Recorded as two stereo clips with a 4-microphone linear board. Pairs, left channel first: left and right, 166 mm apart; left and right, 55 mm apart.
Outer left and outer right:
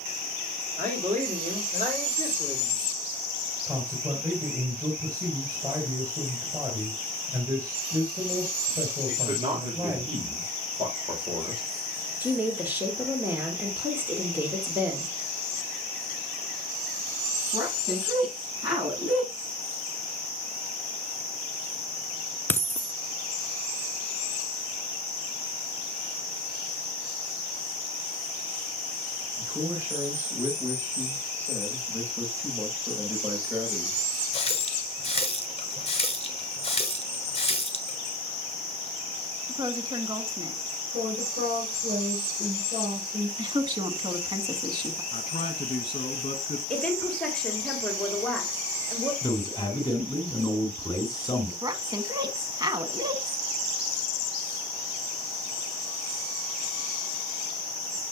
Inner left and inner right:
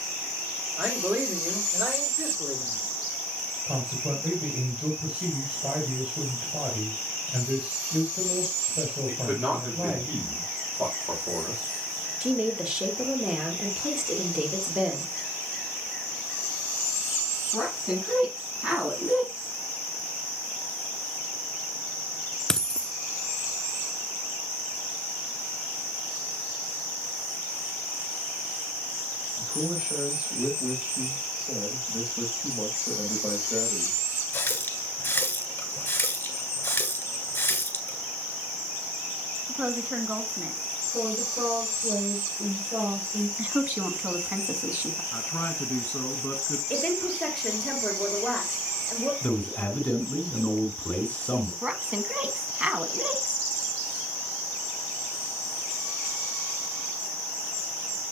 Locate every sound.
0.8 s a man speaking: 50° right (ahead or behind), 6.5 m; by 2.8 s 35° right (ahead or behind), 5.5 m
3.7 s a man speaking: 20° right (ahead or behind), 3.5 m
9.1 s a man speaking: 30° right (ahead or behind), 6.5 m
12.2 s a woman speaking: 10° right (ahead or behind), 4 m
17.5 s a woman speaking: 25° right (ahead or behind), 7 m
22.5 s a dropped coin: 10° left (ahead or behind), 0.7 m
29.4 s a man speaking: 15° right (ahead or behind), 7.5 m
34.3 s a running tap: 40° left (ahead or behind), 1.5 m
39.5 s a woman speaking: 30° right (ahead or behind), 1.3 m
40.9 s a woman speaking: 70° right (ahead or behind), 5 m
43.4 s a woman speaking: 30° right (ahead or behind), 1.6 m
45.1 s a man speaking: 40° left (ahead or behind), 1.6 m
46.7 s a woman speaking: 5° left (ahead or behind), 3.5 m
49.2 s a man speaking: 25° left (ahead or behind), 1.8 m
51.6 s a woman speaking: 25° right (ahead or behind), 1.1 m